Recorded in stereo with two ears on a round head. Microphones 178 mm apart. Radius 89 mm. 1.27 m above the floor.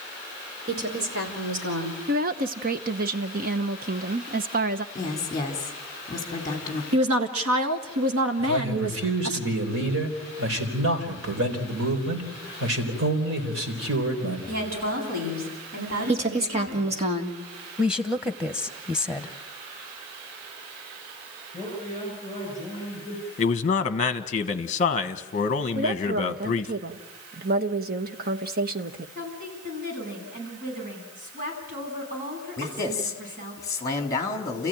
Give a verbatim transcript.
He took his cap and was gone. Throughout this great division of the animal kingdom, as far as I... Yes, yes. whispered Doctor He was not a child. He was not a man. I have he was refused a... to be a leader. I should not have prevented the movement. I should only have secured my... He had twelve leaves. And he took his cap and was gone. We should look at this, he said. It was not a manatee of any size, for it only measured about three feet. Mother resumed her conversation with him. Something belittling and withering swept over all her... With this, he slammed down the lid.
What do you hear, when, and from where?
0.7 s a woman speaking: 55° right (ahead or behind), 4.5 m; by 2.0 s 70° right (ahead or behind), 5 m
2.1 s a woman speaking: 45° right (ahead or behind), 0.8 m
5.0 s a woman speaking: 20° left (ahead or behind), 3.5 m
6.9 s a woman speaking: 80° right, 1.7 m
8.4 s a man speaking: 75° right (ahead or behind), 4 m
14.5 s a woman speaking: 75° right (ahead or behind), 9 m
16.1 s a woman speaking: 35° right (ahead or behind), 2 m
17.8 s a woman speaking: 5° right (ahead or behind), 1.1 m
21.5 s a man speaking: 20° left (ahead or behind), 6.5 m
23.4 s a man speaking: 35° left (ahead or behind), 1.3 m
25.8 s a woman speaking: 50° right (ahead or behind), 1.1 m
29.1 s a woman speaking: 45° right (ahead or behind), 8.5 m
32.6 s a man speaking: 20° left (ahead or behind), 3.5 m